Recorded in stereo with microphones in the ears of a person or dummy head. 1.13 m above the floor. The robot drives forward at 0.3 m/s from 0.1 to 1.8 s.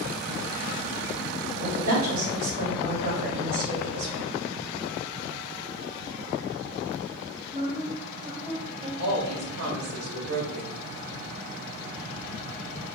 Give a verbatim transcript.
The Duchess always spoke of her brother in mysterious way. All these promises were broken.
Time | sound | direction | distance
1.6 | a woman speaking | 50° right (ahead or behind) | 1.5 m
7.5 | a woman speaking | 30° right (ahead or behind) | 1.5 m
9.0 | a woman speaking | 60° right (ahead or behind) | 1.7 m